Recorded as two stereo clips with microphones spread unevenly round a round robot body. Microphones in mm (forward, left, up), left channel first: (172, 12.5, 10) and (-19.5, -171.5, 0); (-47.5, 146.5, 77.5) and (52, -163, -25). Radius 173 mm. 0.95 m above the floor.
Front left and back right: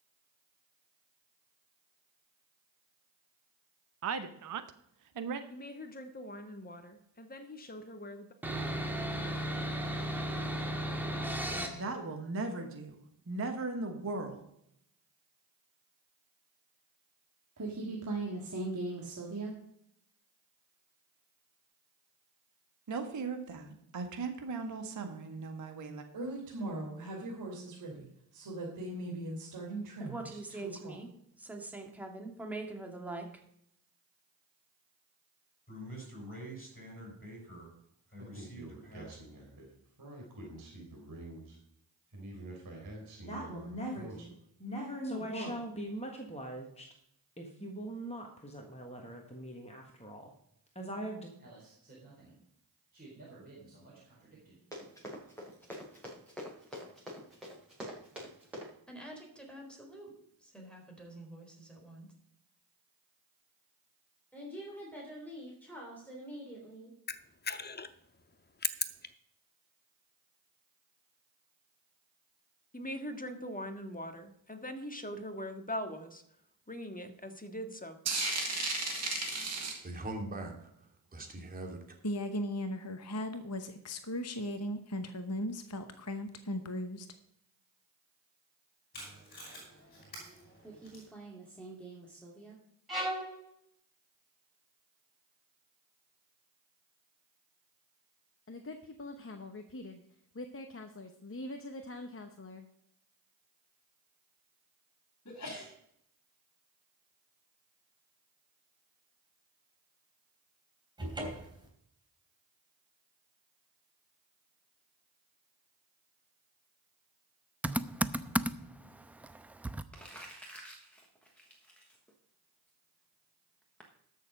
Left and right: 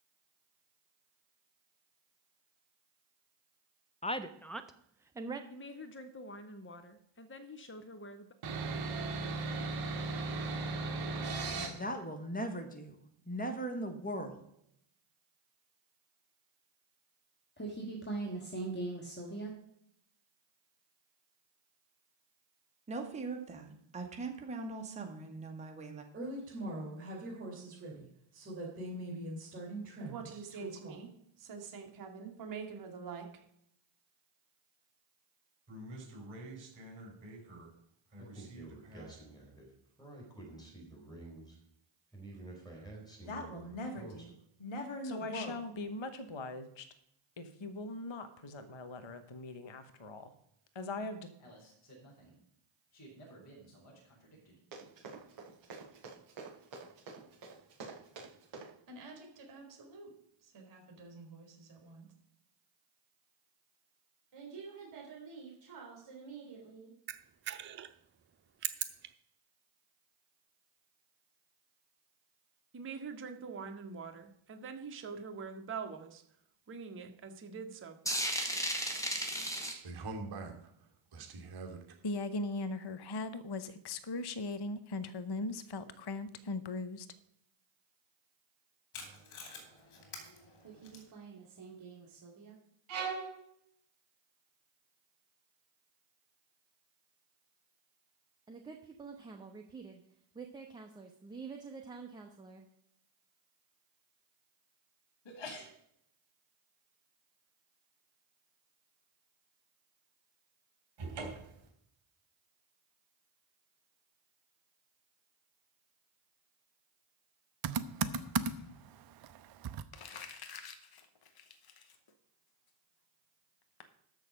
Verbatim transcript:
I did not. And Ren He made her drink the wine and water, and then he showed her where the ba- That will never do. Never in the world. Would he be playing the same game with Sylvia? No fear of that. I've tramped around all summer and know my way like Early tomorrow, have your horses ready, so that they may be in starting trim. What do you say to me? Said Saint Kevin, for making her the like. Through Mister Ray Stannard Baker, I, I received think you were a guessing at it, for I couldn't see the rings, and even if I had seen that them, will never do. Never in so the I world. Shall be much obliged if you will not present my letter at the meeting after all, as I have. De- Alice said nothing. She had never been so much contradicted. An adjective absolute, said half a dozen voices at once. And you had better leave Charleston immediately. He made her drink the wine and water, and then he showed her where the bell was, ringing it as he did so. They hung back, lest he have it. The agony in her head was excruciating, and her limbs felt cramped and bruised. Could he be playing the same game with Sylvia? And the good people of Hamel repeated, with their counselors, leave it to the town councillor.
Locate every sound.
4.0 s a woman speaking: 170° right, 0.6 m; by 5.4 s 145° right, 1.3 m
5.5 s a woman speaking: 50° left, 0.8 m
8.4 s sawing: 50° right, 2 m
11.8 s a woman speaking: 175° right, 1.4 m
17.6 s a woman speaking: 170° left, 1.5 m
22.9 s a woman speaking: 135° right, 1.9 m
26.1 s a woman speaking: 140° right, 3 m
30.0 s a woman speaking: 50° right, 2.5 m
35.7 s a man speaking: 15° right, 7 m
38.2 s a man speaking: 170° right, 4 m
43.2 s a woman speaking: 120° left, 2 m
45.0 s a woman speaking: 115° left, 1.3 m
51.4 s a man speaking: 155° left, 4.5 m
54.7 s running footsteps: 35° right, 6 m; by 58.7 s 50° right, 7 m
58.9 s a woman speaking: 45° right, 4.5 m
64.3 s a woman speaking: 40° right, 3.5 m
67.1 s a camera shutter: 5° right, 0.7 m
72.7 s a woman speaking: 20° right, 1.7 m
78.0 s frying: 160° right, 1.7 m
79.8 s a man speaking: 75° right, 3 m
82.0 s a woman speaking: 80° left, 0.9 m
88.9 s tape being pulled: 110° left, 3 m
90.6 s a woman speaking: 40° right, 2.5 m
92.9 s a violin: 45° right, 8 m
98.5 s a woman speaking: straight ahead, 1.0 m
105.2 s a sneeze: 90° left, 2.5 m
111.0 s a cupboard door: 60° right, 3.5 m
117.6 s typing on a keyboard: 50° right, 0.8 m
119.9 s crumpling: 130° left, 1.2 m